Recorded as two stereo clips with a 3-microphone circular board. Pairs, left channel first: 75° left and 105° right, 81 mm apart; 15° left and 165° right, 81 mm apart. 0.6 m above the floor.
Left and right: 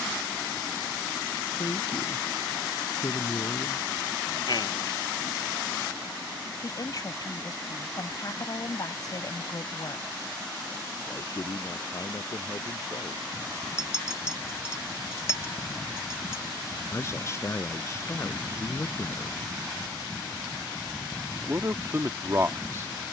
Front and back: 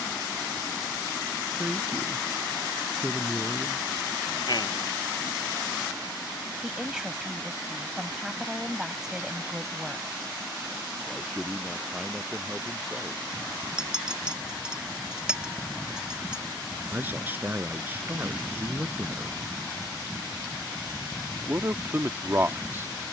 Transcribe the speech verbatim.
Thank you to the million. Hmm. The interest we receive from capital invested in good works. Why should he not climb up and help himself? I saw Starlight start looking at her. What are Plymouth Rocks?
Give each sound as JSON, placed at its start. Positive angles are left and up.
{"t": 1.6, "sound": "a woman speaking", "azimuth_deg": 115}
{"t": 4.5, "sound": "a man speaking", "azimuth_deg": 45}
{"t": 6.6, "sound": "a woman speaking", "azimuth_deg": 115}
{"t": 11.1, "sound": "a man speaking", "azimuth_deg": 110}
{"t": 13.8, "sound": "a clink", "azimuth_deg": 120}
{"t": 16.9, "sound": "a man speaking", "azimuth_deg": 130}
{"t": 21.5, "sound": "a man speaking", "azimuth_deg": -130}